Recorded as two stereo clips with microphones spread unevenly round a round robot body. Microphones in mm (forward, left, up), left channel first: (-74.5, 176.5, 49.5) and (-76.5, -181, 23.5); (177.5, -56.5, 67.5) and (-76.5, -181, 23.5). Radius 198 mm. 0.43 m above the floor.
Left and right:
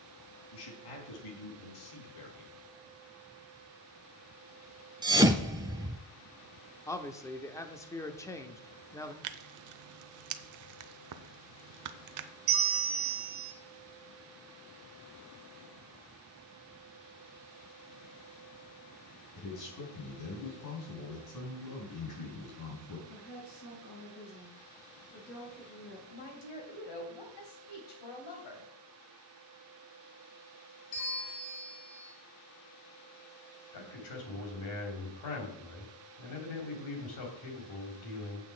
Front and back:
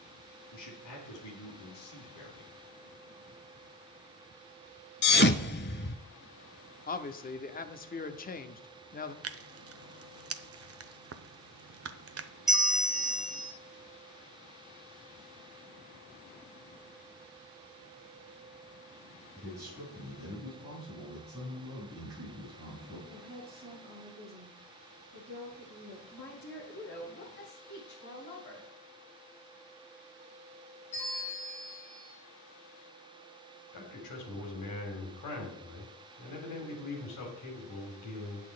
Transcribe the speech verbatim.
We should act as we move in seafaring. Obviously, the atmosphere had changed now that It is strictly that it was possible that some drug intrigue was gone afoot. I can't smoke on the risen. The delicate widow. My dear widow, what a speech for a lover! Doctor Tresman was a man in prime of life, and evidently believed himself capable of dealing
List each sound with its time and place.
0.5 s a man speaking: 65° left, 3.5 m
5.0 s a thud: 10° right, 0.5 m
6.9 s a man speaking: 10° left, 0.8 m
9.2 s tearing paper: 120° right, 0.9 m
12.5 s a bell: 70° right, 1.8 m
19.4 s a man speaking: 125° left, 4 m
23.1 s a woman speaking: 140° left, 6 m
26.1 s a woman speaking: 90° left, 3 m
30.9 s a bell: 110° left, 3 m
33.7 s a man speaking: 55° left, 3 m